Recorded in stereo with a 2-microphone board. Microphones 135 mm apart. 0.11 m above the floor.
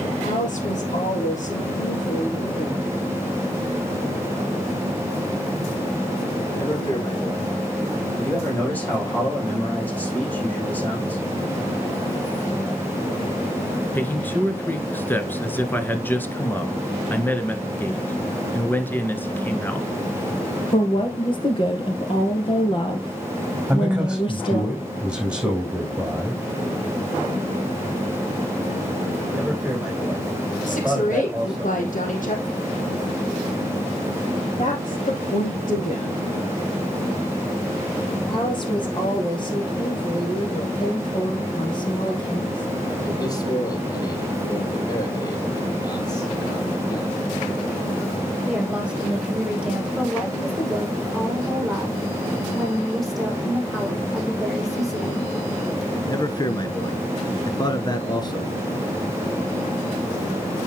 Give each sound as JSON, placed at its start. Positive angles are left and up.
{"t": 0.2, "sound": "a woman speaking", "side_deg": 65, "distance_m": 4.5}
{"t": 6.5, "sound": "a man speaking", "side_deg": 30, "distance_m": 6.5}
{"t": 8.2, "sound": "a man speaking", "side_deg": 15, "distance_m": 6.0}
{"t": 13.9, "sound": "a man speaking", "side_deg": 15, "distance_m": 1.4}
{"t": 20.7, "sound": "a woman speaking", "side_deg": 40, "distance_m": 2.5}
{"t": 23.7, "sound": "a man speaking", "side_deg": -5, "distance_m": 5.5}
{"t": 29.3, "sound": "a man speaking", "side_deg": -5, "distance_m": 5.0}
{"t": 30.7, "sound": "a woman speaking", "side_deg": 70, "distance_m": 4.0}
{"t": 34.6, "sound": "a woman speaking", "side_deg": 65, "distance_m": 4.5}
{"t": 38.3, "sound": "a woman speaking", "side_deg": 35, "distance_m": 4.5}
{"t": 40.8, "sound": "a woman speaking", "side_deg": 35, "distance_m": 4.5}
{"t": 43.2, "sound": "a man speaking", "side_deg": 30, "distance_m": 4.0}
{"t": 48.5, "sound": "a woman speaking", "side_deg": -10, "distance_m": 4.5}
{"t": 50.0, "sound": "a woman speaking", "side_deg": 0, "distance_m": 6.0}
{"t": 56.1, "sound": "a man speaking", "side_deg": 30, "distance_m": 1.2}